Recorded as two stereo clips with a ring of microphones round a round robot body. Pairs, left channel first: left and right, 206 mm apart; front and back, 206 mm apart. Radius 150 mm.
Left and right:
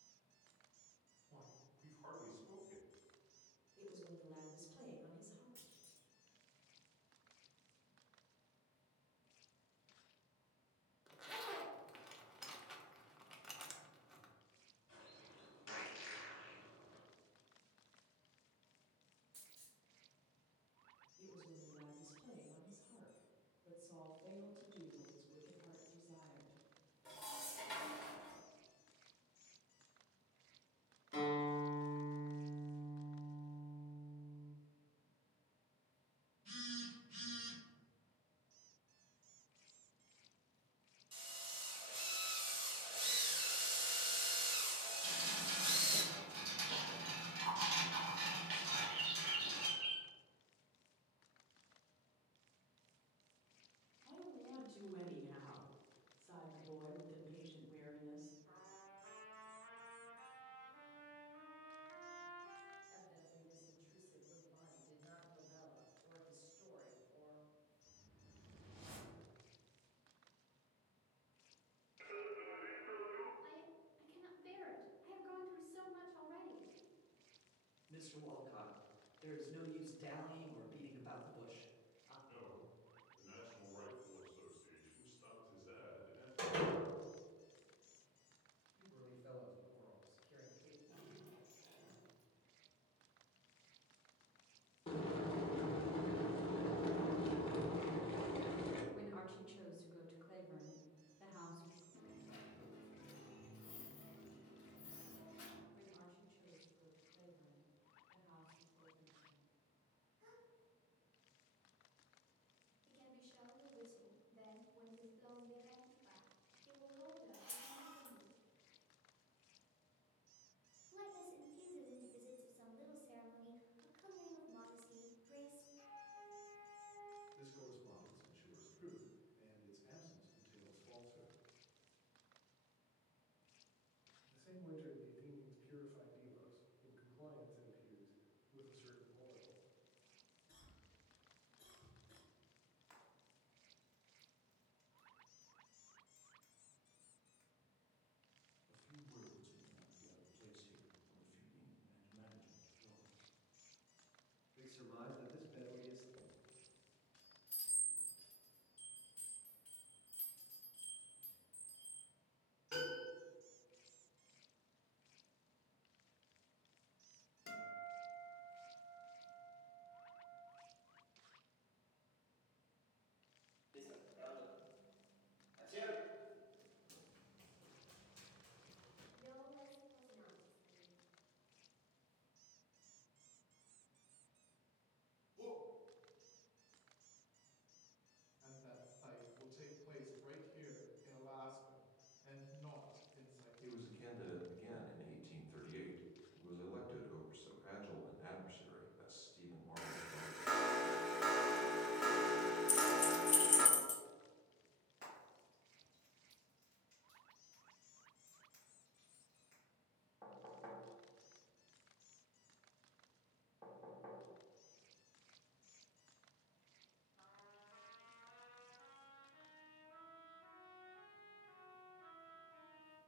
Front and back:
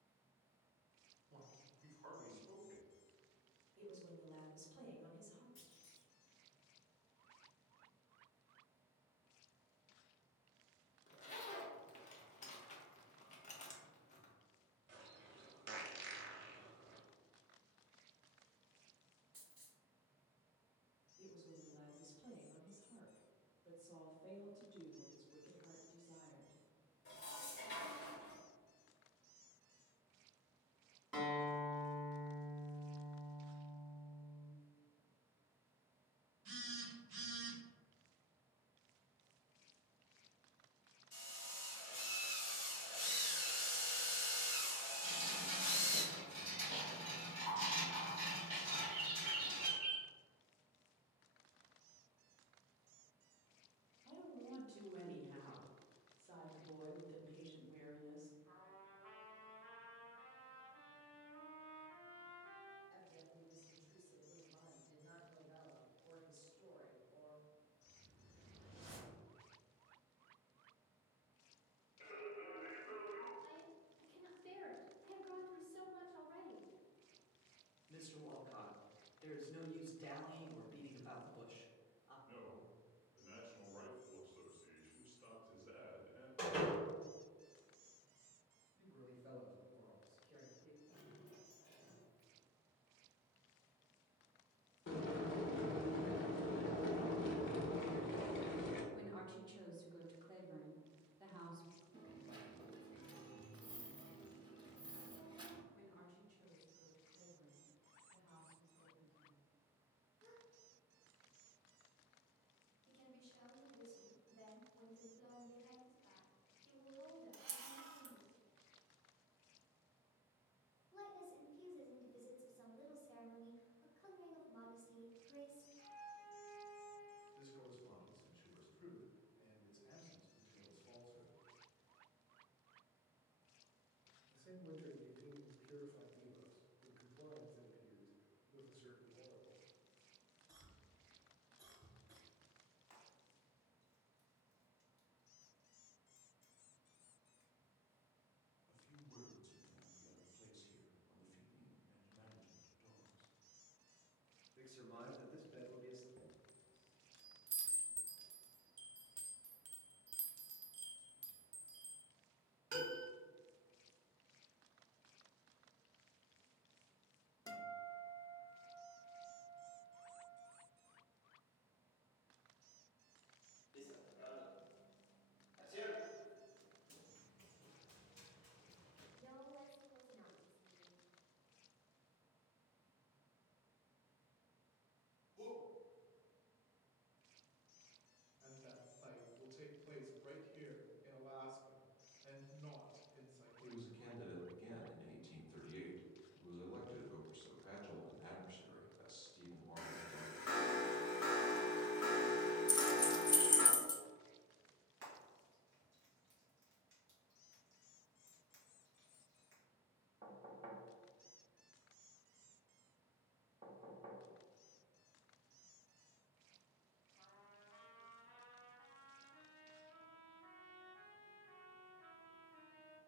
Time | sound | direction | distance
1.3 | a man speaking | 145° right | 1.7 m
3.8 | a woman speaking | 175° right | 1.2 m
5.5 | a clunk | 10° right | 0.7 m
11.1 | a zipper | 5° right | 0.5 m
14.9 | a bird | 140° left | 0.8 m
19.3 | a dropped coin | 115° right | 1.8 m
21.2 | a woman speaking | 135° right | 1.2 m
27.1 | dishes clattering | straight ahead | 1.0 m
31.1 | a guitar | 95° left | 1.3 m
36.5 | a phone buzzing | 155° right | 0.9 m
41.1 | a drill | 35° right | 1.2 m
45.0 | dripping | 105° right | 1.0 m
48.7 | a bird | 135° right | 1.0 m
54.0 | a woman speaking | 175° right | 1.0 m
58.5 | a trumpet | 120° right | 1.5 m
62.9 | a woman speaking | 125° right | 1.7 m
67.8 | a whoosh | 140° right | 0.8 m
72.0 | singing | 60° right | 0.7 m
73.4 | a woman speaking | 130° right | 1.9 m
77.9 | a woman speaking | 65° left | 0.8 m
82.3 | a man speaking | 110° left | 1.1 m
86.4 | a door slam | 85° right | 1.4 m
88.8 | a man speaking | 90° right | 1.9 m
90.9 | dripping | 80° right | 1.7 m
94.9 | boiling | 25° left | 0.6 m
98.9 | a woman speaking | 165° right | 0.7 m
101.9 | a dropped coin | 110° left | 0.7 m
105.7 | a woman speaking | 135° right | 1.8 m
110.2 | a gasp | 90° right | 0.8 m
112.9 | a woman speaking | 140° right | 1.4 m
117.3 | a camera shutter | 170° right | 0.5 m
120.9 | a woman speaking | 70° right | 0.9 m
125.8 | a flute | 45° right | 0.8 m
127.4 | a man speaking | 55° left | 0.9 m
134.3 | a man speaking | 175° right | 1.2 m
140.5 | a cough | 110° left | 1.1 m
142.9 | frying | straight ahead | 1.4 m
148.7 | a man speaking | 60° left | 0.9 m
154.6 | a man speaking | 150° left | 1.1 m
156.2 | a chime | 175° left | 0.5 m
162.7 | a piano | straight behind | 1.0 m
167.5 | a guitar | 70° left | 0.6 m
173.7 | running footsteps | 10° left | 0.7 m
179.2 | a woman speaking | 130° right | 1.5 m
185.4 | a shout | 115° right | 1.9 m
188.4 | a woman speaking | 145° left | 1.2 m
193.6 | a man speaking | 25° left | 1.0 m
199.8 | a chime | straight ahead | 0.6 m
202.7 | keys jangling | 60° left | 0.5 m
205.0 | frying | 145° right | 1.4 m
210.2 | knocking | 155° right | 0.6 m
217.2 | a trumpet | 60° left | 1.3 m